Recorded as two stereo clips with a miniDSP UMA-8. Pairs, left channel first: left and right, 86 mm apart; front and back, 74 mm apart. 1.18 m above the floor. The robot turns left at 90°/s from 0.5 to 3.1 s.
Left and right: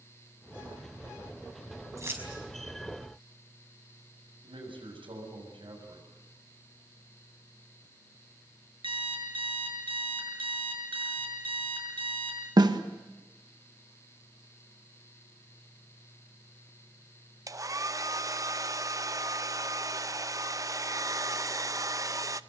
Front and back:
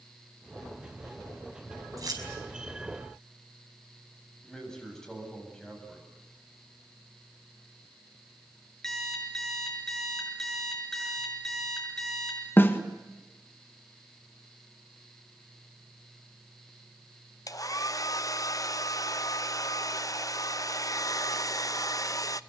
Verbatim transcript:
Minister's telephone can't ring.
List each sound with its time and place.
2.0 s keys jangling: 140° right, 5.5 m; by 2.2 s 165° right, 5.5 m
4.4 s a man speaking: 80° right, 7.5 m
8.8 s an alarm clock: 85° right, 7 m
12.6 s a snare drum: 60° right, 1.6 m
17.5 s a hair dryer: 40° right, 0.6 m